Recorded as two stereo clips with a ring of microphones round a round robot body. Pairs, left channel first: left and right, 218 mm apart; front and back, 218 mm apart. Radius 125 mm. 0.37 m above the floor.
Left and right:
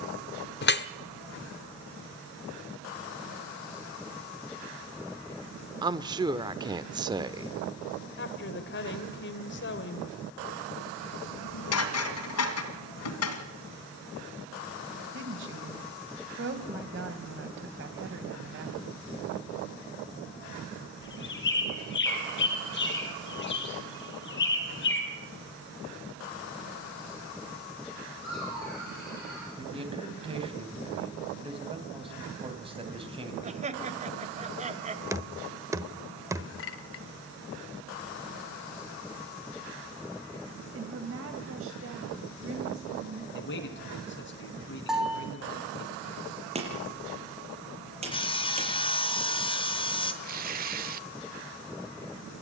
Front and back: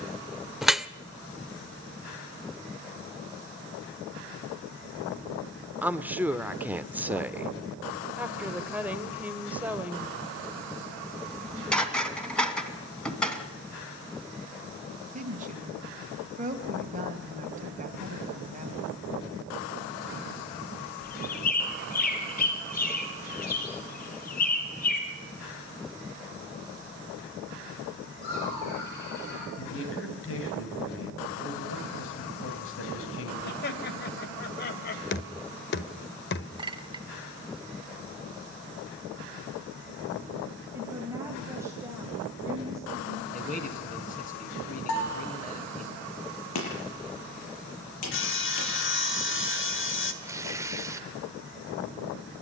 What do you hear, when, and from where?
0.6 s dripping: 90° left, 0.8 m
5.8 s a woman speaking: 110° right, 0.8 m
8.2 s a woman speaking: 100° left, 1.6 m
11.3 s dishes clattering: 85° left, 2.5 m
15.1 s a woman speaking: 125° right, 3 m
21.0 s a bird: 50° left, 3.5 m
28.2 s laughter: 45° left, 9 m
29.6 s a man speaking: 25° right, 3.5 m
33.4 s laughter: 35° right, 2.5 m
35.1 s knocking: 15° right, 1.2 m
36.6 s a clink: 110° left, 1.3 m
40.7 s a woman speaking: 105° right, 2.5 m
43.3 s a man speaking: 55° left, 4 m
44.9 s a bell: 5° right, 5 m
46.5 s chopping: 25° right, 7 m
48.1 s sawing: 25° left, 2 m
50.2 s tearing paper: 110° right, 0.9 m